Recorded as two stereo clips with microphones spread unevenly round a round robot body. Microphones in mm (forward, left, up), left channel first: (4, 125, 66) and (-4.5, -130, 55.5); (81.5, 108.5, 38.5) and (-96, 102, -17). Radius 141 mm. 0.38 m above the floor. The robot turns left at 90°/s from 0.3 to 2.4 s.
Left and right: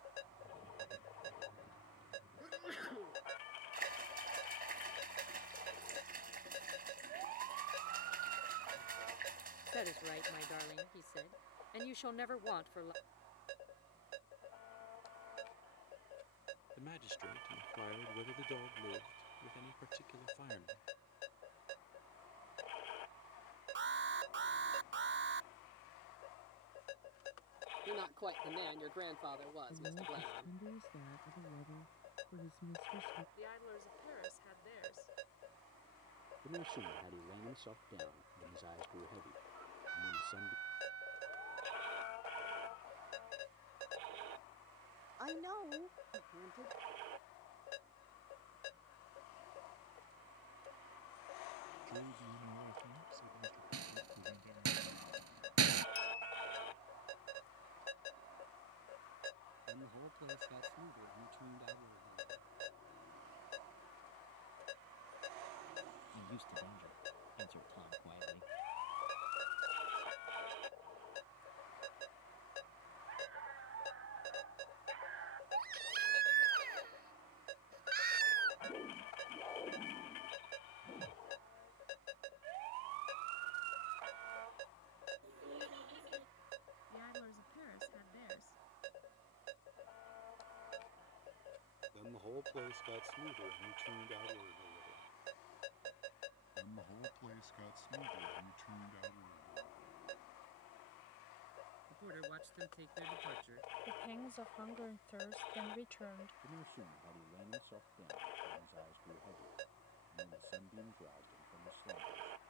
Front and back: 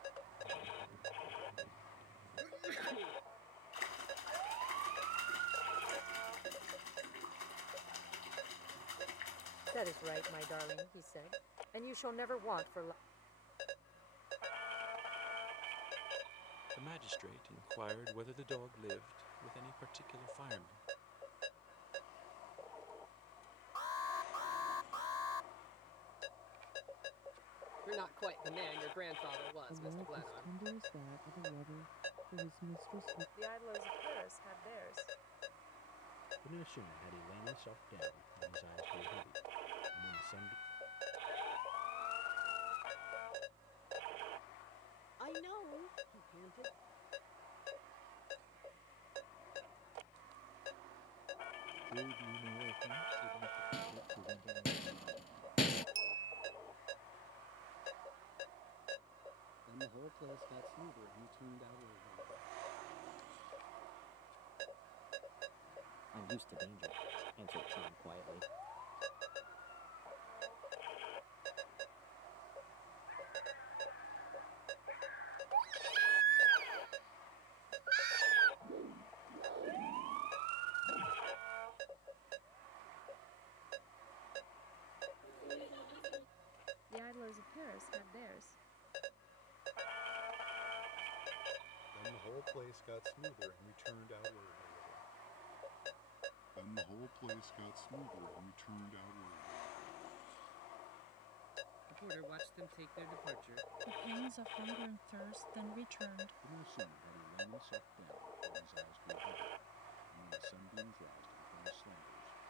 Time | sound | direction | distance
2.4 | a sneeze | straight behind | ?
3.7 | a splash | 35° right | ?
9.7 | a woman speaking | 95° left | ?
16.8 | a man speaking | 120° left | ?
23.8 | an alarm | 80° right | ?
27.9 | a man speaking | 130° right | ?
29.7 | a woman speaking | 140° left | ?
33.4 | a woman speaking | 90° left | ?
36.4 | a man speaking | 40° right | ?
39.5 | a trumpet | 60° right | ?
45.2 | a woman speaking | 45° right | ?
51.9 | a man speaking | 85° right | ?
53.7 | a rattle | 60° right | ?
56.0 | a clink | 135° left | ?
59.7 | a man speaking | 125° right | ?
66.1 | a man speaking | 105° left | ?
73.1 | a dog barking | 50° right | ?
75.5 | a baby crying | 145° right | ?
78.6 | a whoosh | 165° left | ?
85.2 | laughter | 50° right | ?
86.9 | a woman speaking | 110° left | ?
91.9 | a man speaking | 55° right | ?
96.5 | a man speaking | 45° left | ?
101.9 | a man speaking | 140° right | ?
103.9 | a woman speaking | 170° left | ?
106.4 | a man speaking | 175° right | ?